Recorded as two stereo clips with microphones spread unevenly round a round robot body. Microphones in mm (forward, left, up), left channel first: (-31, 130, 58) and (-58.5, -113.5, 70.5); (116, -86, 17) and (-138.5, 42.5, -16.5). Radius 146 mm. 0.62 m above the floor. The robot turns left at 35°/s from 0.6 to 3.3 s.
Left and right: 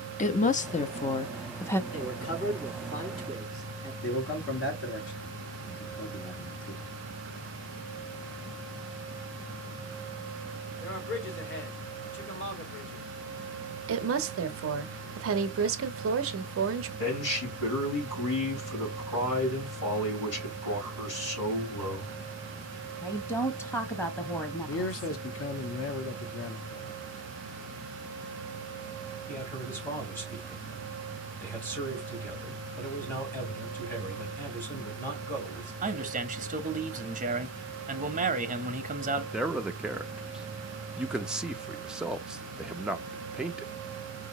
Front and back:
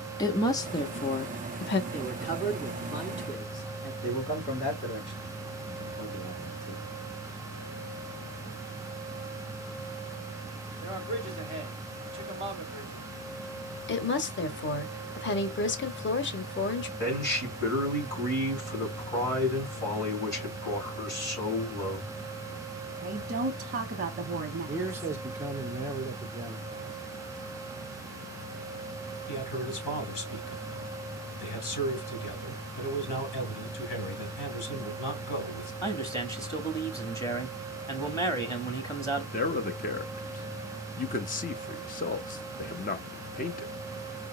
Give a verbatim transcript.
It must, therefore, have They were covered with fine twigs. And they will come from that direction. There are bridges ahead. Chickamauga bridges. It must, therefore, have had a brisk and flourishing four-inch. Then she bitterly grieved for the pride and folly which had brought her so low. Hey, don't talk about the horrid necklace. Pierce has become enamored of the gem. He had heard his father speak. They had served together, but it was now evident to Harry that Anderson would not go with him. I understand she still believes in Jerry, and will marry him when he comes out. There are the characters. You can see for yourselves they have not been painted.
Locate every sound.
0.2 s a woman speaking: 55° left, 0.6 m; by 1.8 s 10° left, 0.6 m
1.9 s a man speaking: 55° left, 3.5 m; by 3.9 s 5° left, 3.5 m
4.0 s a man speaking: 45° left, 1.9 m
10.8 s a man speaking: 95° left, 1.6 m
13.9 s a woman speaking: 75° right, 0.9 m
17.0 s a man speaking: 35° left, 3.5 m
23.0 s a woman speaking: 155° left, 0.9 m
24.7 s a man speaking: 75° left, 0.9 m
29.3 s a man speaking: straight ahead, 2.5 m
35.8 s a man speaking: 105° right, 1.0 m
39.3 s a man speaking: 5° right, 0.6 m